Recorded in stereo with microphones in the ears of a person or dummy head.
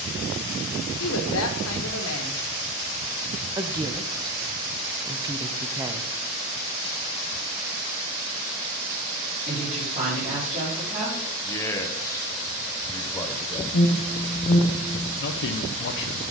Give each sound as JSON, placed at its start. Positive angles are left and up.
{"t": 1.0, "sound": "a woman speaking", "side_deg": 80, "distance_m": 1.6}
{"t": 3.6, "sound": "a woman speaking", "side_deg": -20, "distance_m": 0.8}
{"t": 9.5, "sound": "a woman speaking", "side_deg": -35, "distance_m": 4.5}
{"t": 11.4, "sound": "a man speaking", "side_deg": 15, "distance_m": 1.3}
{"t": 13.7, "sound": "an alarm", "side_deg": 60, "distance_m": 1.4}
{"t": 15.2, "sound": "a man speaking", "side_deg": 60, "distance_m": 0.7}